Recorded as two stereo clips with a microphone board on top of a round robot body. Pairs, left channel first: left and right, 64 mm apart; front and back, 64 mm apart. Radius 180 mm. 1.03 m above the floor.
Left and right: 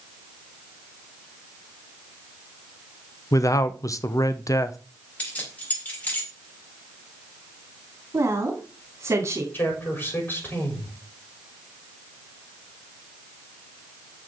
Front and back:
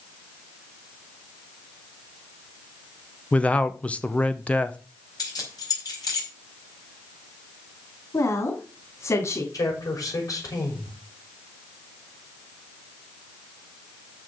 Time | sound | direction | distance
3.3 | a man speaking | 65° left | 0.9 m
5.2 | keys jangling | 20° left | 4 m
8.1 | a woman speaking | 45° right | 2.5 m
9.5 | a man speaking | 30° left | 6 m